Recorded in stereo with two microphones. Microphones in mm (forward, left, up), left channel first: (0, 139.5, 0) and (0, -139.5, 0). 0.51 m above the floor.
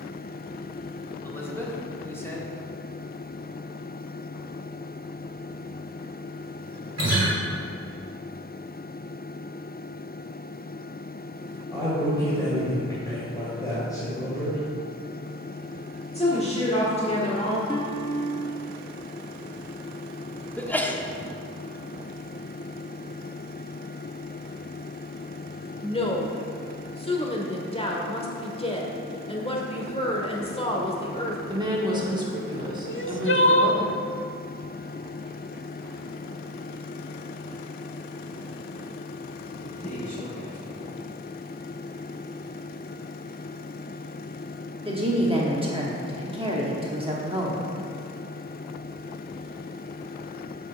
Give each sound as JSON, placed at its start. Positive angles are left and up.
{"t": 1.2, "sound": "a man speaking", "side_deg": 10, "distance_m": 1.4}
{"t": 7.0, "sound": "a guitar", "side_deg": -60, "distance_m": 2.0}
{"t": 11.7, "sound": "a man speaking", "side_deg": 10, "distance_m": 2.0}
{"t": 16.1, "sound": "a woman speaking", "side_deg": 20, "distance_m": 1.5}
{"t": 17.7, "sound": "a guitar", "side_deg": 15, "distance_m": 0.6}
{"t": 20.6, "sound": "a sneeze", "side_deg": 5, "distance_m": 0.7}
{"t": 25.8, "sound": "a woman speaking", "side_deg": 20, "distance_m": 1.4}
{"t": 31.5, "sound": "a woman speaking", "side_deg": -15, "distance_m": 1.4}
{"t": 32.9, "sound": "crying", "side_deg": 45, "distance_m": 0.6}
{"t": 39.6, "sound": "a man speaking", "side_deg": 25, "distance_m": 2.5}
{"t": 44.8, "sound": "a woman speaking", "side_deg": -20, "distance_m": 1.1}